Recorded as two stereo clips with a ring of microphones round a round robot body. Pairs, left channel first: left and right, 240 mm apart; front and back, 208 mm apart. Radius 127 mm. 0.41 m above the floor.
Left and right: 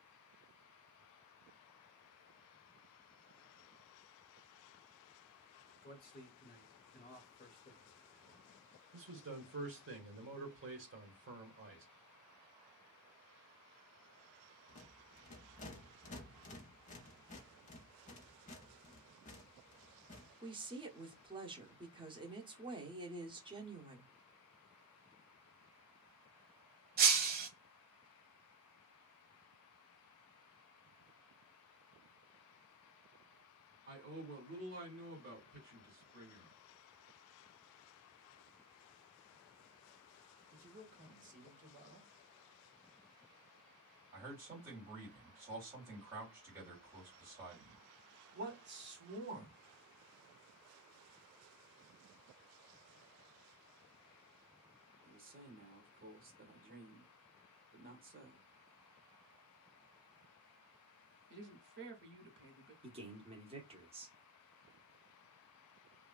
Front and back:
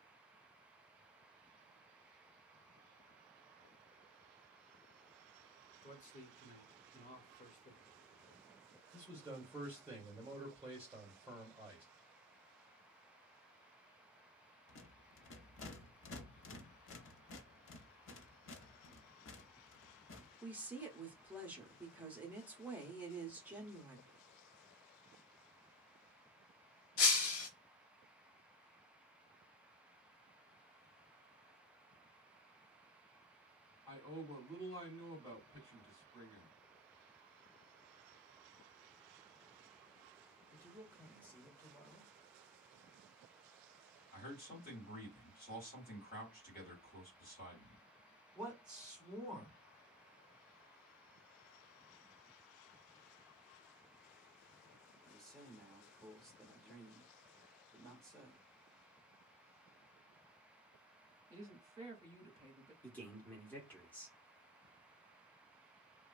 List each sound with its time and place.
5.8 s a man speaking: 45° left, 1.3 m
8.9 s a man speaking: 100° right, 1.7 m
14.7 s a rattle: 30° left, 0.6 m
20.4 s a woman speaking: 110° right, 0.7 m
27.0 s breaking glass: 35° right, 0.6 m
33.9 s a man speaking: 70° right, 1.8 m
40.5 s a man speaking: 75° right, 1.4 m
44.1 s a man speaking: 20° right, 1.8 m
48.4 s a man speaking: 95° right, 1.6 m
55.0 s a man speaking: 85° right, 1.1 m
61.3 s a woman speaking: 110° right, 1.3 m
62.8 s a man speaking: 70° right, 0.9 m